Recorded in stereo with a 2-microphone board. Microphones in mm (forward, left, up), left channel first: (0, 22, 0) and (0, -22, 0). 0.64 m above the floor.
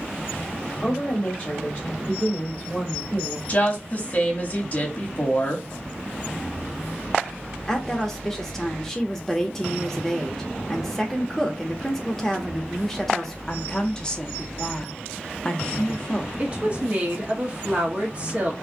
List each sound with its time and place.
0.8 s a woman speaking: 15° left (ahead or behind), 2.5 m
3.5 s a woman speaking: 35° left (ahead or behind), 1.4 m
7.7 s a woman speaking: 10° left (ahead or behind), 0.9 m
13.5 s a woman speaking: 20° left (ahead or behind), 0.7 m
16.4 s a woman speaking: 25° right (ahead or behind), 1.4 m